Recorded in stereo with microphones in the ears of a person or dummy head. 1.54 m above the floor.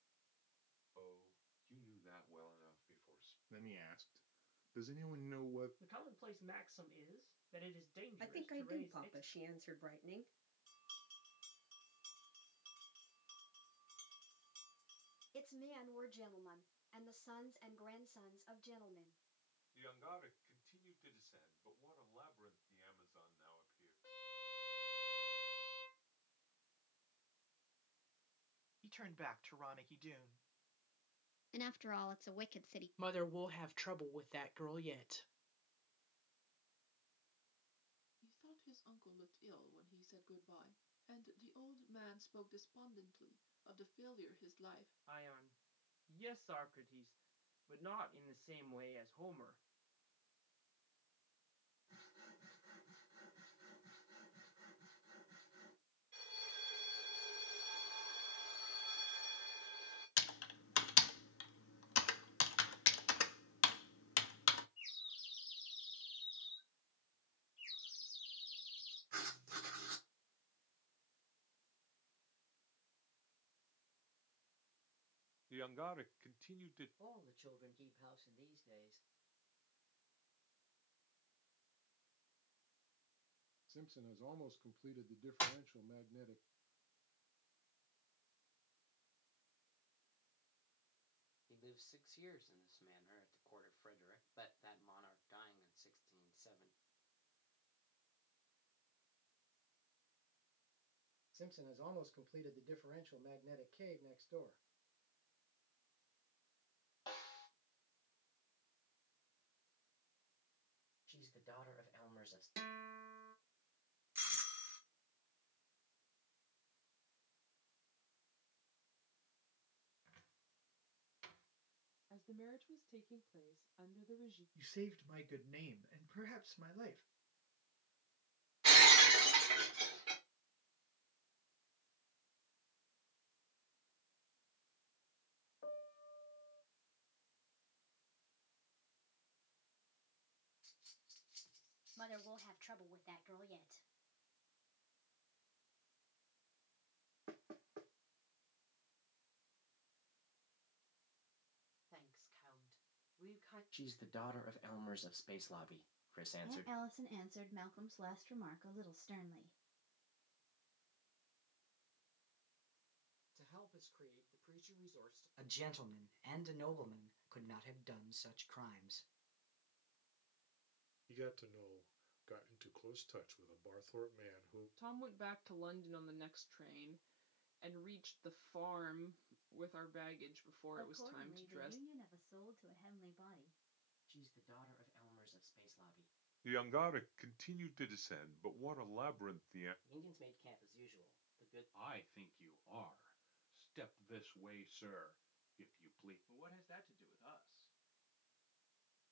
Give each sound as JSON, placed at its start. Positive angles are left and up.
{"t": 0.9, "sound": "a man speaking", "side_deg": -20, "distance_m": 3.0}
{"t": 3.5, "sound": "a man speaking", "side_deg": -45, "distance_m": 0.7}
{"t": 5.8, "sound": "a man speaking", "side_deg": -30, "distance_m": 3.0}
{"t": 8.2, "sound": "a woman speaking", "side_deg": -60, "distance_m": 1.3}
{"t": 10.7, "sound": "a bell", "side_deg": -45, "distance_m": 1.6}
{"t": 15.3, "sound": "a woman speaking", "side_deg": 5, "distance_m": 2.5}
{"t": 19.7, "sound": "a man speaking", "side_deg": -20, "distance_m": 2.5}
{"t": 24.0, "sound": "a violin", "side_deg": 15, "distance_m": 1.6}
{"t": 28.8, "sound": "a man speaking", "side_deg": -10, "distance_m": 0.9}
{"t": 31.5, "sound": "a woman speaking", "side_deg": 45, "distance_m": 0.5}
{"t": 33.0, "sound": "a woman speaking", "side_deg": 5, "distance_m": 0.7}
{"t": 38.2, "sound": "a woman speaking", "side_deg": 70, "distance_m": 0.9}
{"t": 45.1, "sound": "a man speaking", "side_deg": -30, "distance_m": 1.3}
{"t": 51.9, "sound": "sawing", "side_deg": -30, "distance_m": 3.0}
{"t": 56.1, "sound": "a bell", "side_deg": -35, "distance_m": 1.9}
{"t": 60.2, "sound": "typing on a keyboard", "side_deg": 70, "distance_m": 0.7}
{"t": 64.8, "sound": "a bird", "side_deg": 35, "distance_m": 1.2}
{"t": 69.1, "sound": "writing", "side_deg": -50, "distance_m": 1.6}
{"t": 75.5, "sound": "a man speaking", "side_deg": -5, "distance_m": 0.6}
{"t": 77.0, "sound": "a man speaking", "side_deg": -30, "distance_m": 3.0}
{"t": 83.7, "sound": "a man speaking", "side_deg": -70, "distance_m": 0.8}
{"t": 85.4, "sound": "a clap", "side_deg": 10, "distance_m": 2.5}
{"t": 91.5, "sound": "a man speaking", "side_deg": 20, "distance_m": 1.7}
{"t": 101.3, "sound": "a man speaking", "side_deg": -70, "distance_m": 1.5}
{"t": 107.1, "sound": "a snare drum", "side_deg": 20, "distance_m": 2.5}
{"t": 111.1, "sound": "a man speaking", "side_deg": 15, "distance_m": 2.5}
{"t": 112.6, "sound": "a guitar", "side_deg": -55, "distance_m": 1.3}
{"t": 114.2, "sound": "a doorbell", "side_deg": -10, "distance_m": 1.4}
{"t": 120.0, "sound": "a cupboard door", "side_deg": -80, "distance_m": 1.4}
{"t": 122.1, "sound": "a woman speaking", "side_deg": -5, "distance_m": 1.9}
{"t": 124.5, "sound": "a man speaking", "side_deg": -55, "distance_m": 1.6}
{"t": 128.6, "sound": "breaking glass", "side_deg": -35, "distance_m": 1.9}
{"t": 135.6, "sound": "a piano", "side_deg": 55, "distance_m": 0.5}
{"t": 140.6, "sound": "a dropped coin", "side_deg": -10, "distance_m": 2.5}
{"t": 142.0, "sound": "a woman speaking", "side_deg": -20, "distance_m": 2.5}
{"t": 147.3, "sound": "knocking", "side_deg": -50, "distance_m": 1.6}
{"t": 151.9, "sound": "a woman speaking", "side_deg": -15, "distance_m": 2.5}
{"t": 153.7, "sound": "a man speaking", "side_deg": 25, "distance_m": 1.3}
{"t": 156.4, "sound": "a woman speaking", "side_deg": -35, "distance_m": 1.3}
{"t": 163.3, "sound": "a woman speaking", "side_deg": -70, "distance_m": 1.4}
{"t": 165.4, "sound": "a man speaking", "side_deg": -60, "distance_m": 1.5}
{"t": 171.1, "sound": "a man speaking", "side_deg": -70, "distance_m": 1.3}
{"t": 174.8, "sound": "a woman speaking", "side_deg": -60, "distance_m": 0.8}
{"t": 180.8, "sound": "a woman speaking", "side_deg": -15, "distance_m": 1.9}
{"t": 184.1, "sound": "a man speaking", "side_deg": 20, "distance_m": 3.0}
{"t": 186.4, "sound": "a man speaking", "side_deg": -55, "distance_m": 0.6}
{"t": 189.8, "sound": "a man speaking", "side_deg": -40, "distance_m": 1.9}
{"t": 191.7, "sound": "a man speaking", "side_deg": -5, "distance_m": 1.0}
{"t": 196.3, "sound": "a man speaking", "side_deg": 25, "distance_m": 2.5}